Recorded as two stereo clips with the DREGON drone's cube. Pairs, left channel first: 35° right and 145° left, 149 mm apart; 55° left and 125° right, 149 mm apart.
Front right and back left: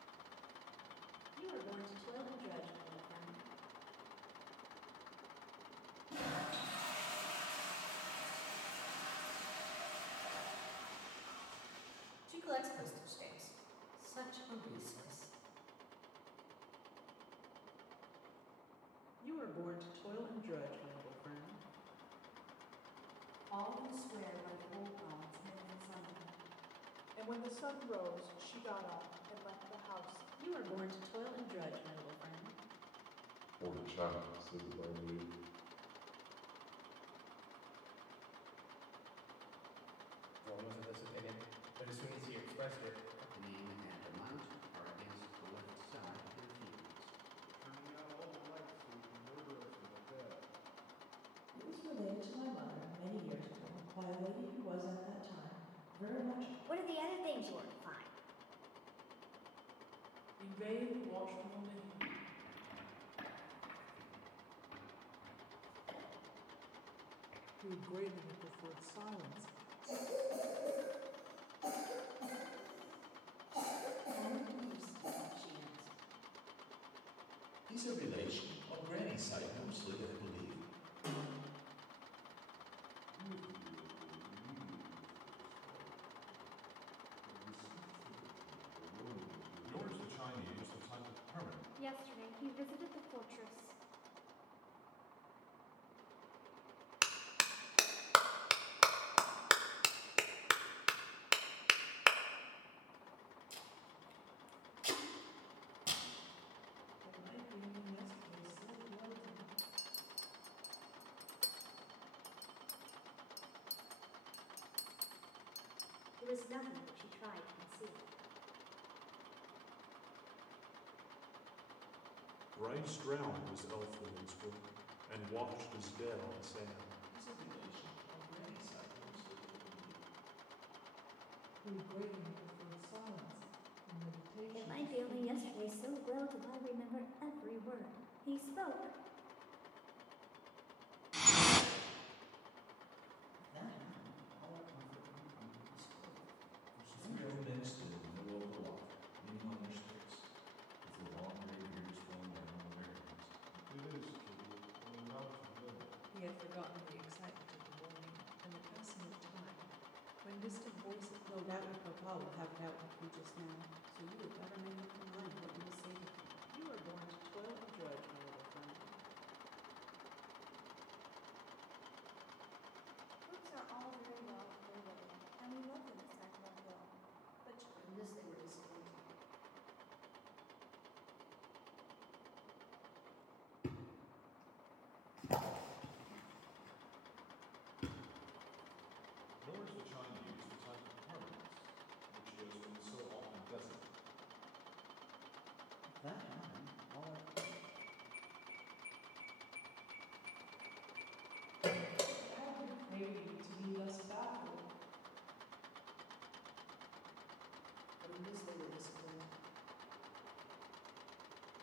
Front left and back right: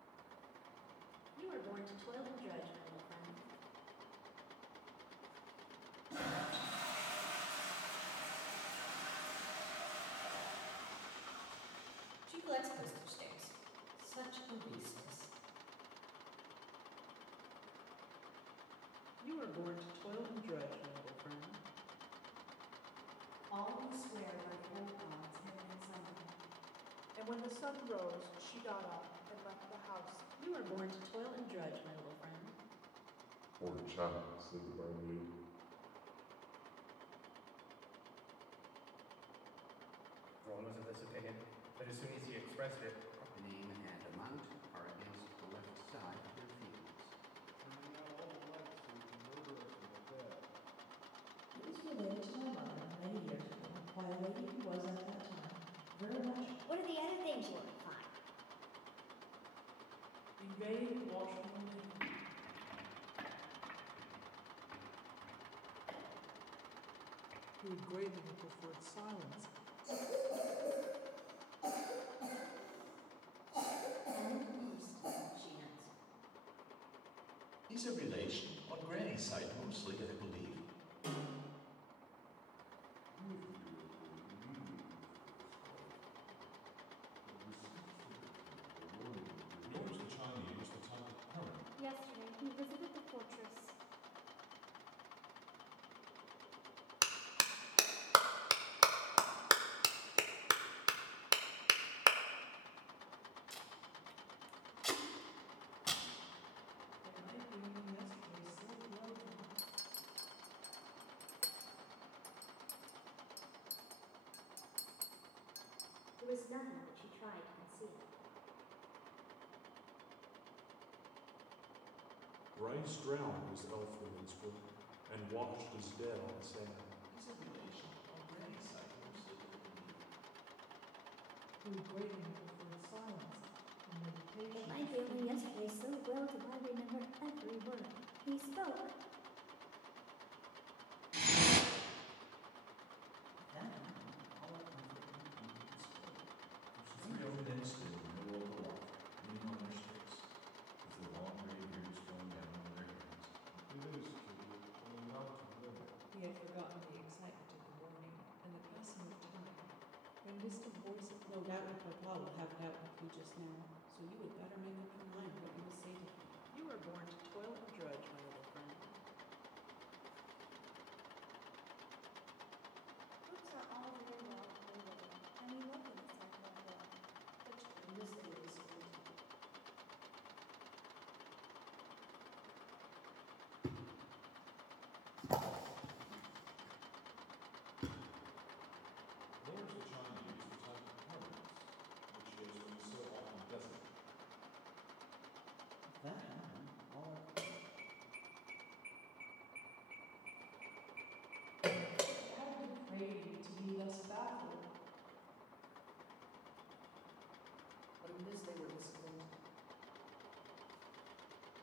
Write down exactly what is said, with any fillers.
You are going to toil and dredge, my little friend. She collects postage stamps. Such a resource. You are born to toil and drudge, my little friend. All who swear by the old gods met in sun. And when the sun rose, she got up and left the house. You are born to toil and drudge, my little friend. Or chaff, says the barmaid. Ron was of this opinion, but as soon as he expressed it, the name and amount are against the left side of their fields. Turning out all the lights and murderers in the dead. It was related to my mother many years ago by a lady who was at that time very much. What are the other things you want to find? Evade Washington. He would greatly have preferred silence. Only peace, she answered. He's a relation on Granny's side, mostly, I believe. Chinese the type of permanent. Yesterday, he visited the fortress. It might be in the yesterday's silk building. There was nothing that she tried to conceal. Bryce drowned his elf minstrel and washed his dead on sand. As a relation on Granny's side, mostly he would greatly prefer silence and meditation. It might be only yesterday so well do I remember every word he spoke. That all comfort spoke. Three old days stood in the local loft, leaning on their sticks, with the long gray beards flowing down. It is true, only not to live. He had forgotten the excitement of the morning and the passing of time, when distant voices, no doubt your papa will have it out with you just now, so you had better make up your mind what you will say to him. You are born to toil and drudge, my little friend. Books are all very well for their living, and we love them at Sackville Hill. But in this they were disappointed. Nor is the Chinese the type of permanence which has been so often desolate. If that happened, all our... How could it pray you to be thus baffled? But in this they were disappointed.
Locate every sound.
1.4 s a woman speaking: 55° right, 1.5 m
6.1 s a toilet flushing: 160° left, 5 m
12.3 s a man speaking: 150° right, 2.5 m
19.2 s a woman speaking: 5° left, 1.0 m
23.5 s a woman speaking: 25° left, 4 m
27.2 s a woman speaking: 10° left, 1.0 m
30.4 s a woman speaking: 175° right, 1.4 m
33.6 s a man speaking: 60° right, 2.0 m
40.4 s a man speaking: 55° right, 2 m
43.3 s a man speaking: 125° left, 2.5 m
47.6 s a man speaking: 40° left, 4.5 m
51.5 s a woman speaking: 105° left, 3 m
56.7 s a woman speaking: 75° left, 1.2 m
60.4 s a woman speaking: 50° left, 5.5 m
62.0 s typing on a keyboard: 50° right, 2.5 m
67.6 s a woman speaking: 140° left, 0.7 m
69.8 s a cough: 105° left, 3.5 m
74.1 s a woman speaking: 130° left, 4 m
77.7 s a man speaking: 30° right, 3 m
81.0 s a snare drum: 75° left, 6 m
83.1 s a man speaking: 130° left, 5.5 m
89.7 s a man speaking: 110° right, 3.5 m
91.8 s a woman speaking: 105° right, 0.7 m
97.0 s a clap: 140° right, 0.5 m
103.5 s tape being pulled: 145° left, 1.1 m
107.0 s a woman speaking: 5° right, 3.5 m
109.6 s a clink: 15° right, 0.5 m
116.2 s a woman speaking: 60° left, 1.2 m
122.6 s a man speaking: 130° right, 1.4 m
127.1 s a man speaking: 10° left, 5 m
131.6 s a woman speaking: 165° left, 1.6 m
134.5 s a woman speaking: 90° right, 1.5 m
141.1 s dripping: 125° right, 0.8 m
143.4 s a man speaking: 160° left, 4 m
146.9 s a man speaking: 5° left, 5 m
153.7 s a man speaking: 90° left, 3.5 m
156.1 s a woman speaking: 125° right, 1.9 m
161.3 s a woman speaking: 150° right, 1.4 m
166.5 s a woman speaking: 20° right, 0.8 m
173.3 s a woman speaking: 95° right, 1.6 m
177.7 s a man speaking: 60° left, 5 m
183.6 s a thud: 60° right, 1.4 m
189.4 s a man speaking: 70° left, 1.7 m
195.9 s a man speaking: 100° right, 1.9 m
197.4 s an alarm: 50° right, 1.4 m
202.2 s a woman speaking: straight behind, 4.5 m
208.0 s a man speaking: 50° right, 2.5 m